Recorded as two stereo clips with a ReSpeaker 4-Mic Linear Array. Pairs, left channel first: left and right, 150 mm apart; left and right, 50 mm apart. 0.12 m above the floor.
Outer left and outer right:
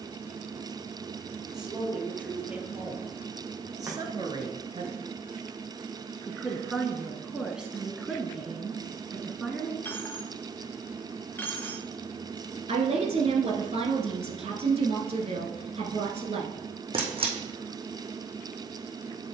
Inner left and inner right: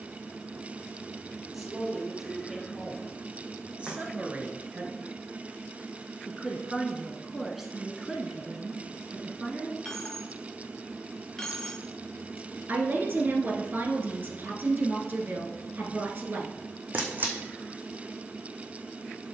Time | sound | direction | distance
1.5 | a woman speaking | 5° right (ahead or behind) | 2.5 m
3.9 | chopping | 20° right (ahead or behind) | 2.5 m
6.3 | a woman speaking | 5° right (ahead or behind) | 1.1 m
9.8 | a dropped coin | 10° left (ahead or behind) | 1.3 m
12.7 | a woman speaking | 45° right (ahead or behind) | 1.4 m
16.9 | a camera shutter | 40° right (ahead or behind) | 1.6 m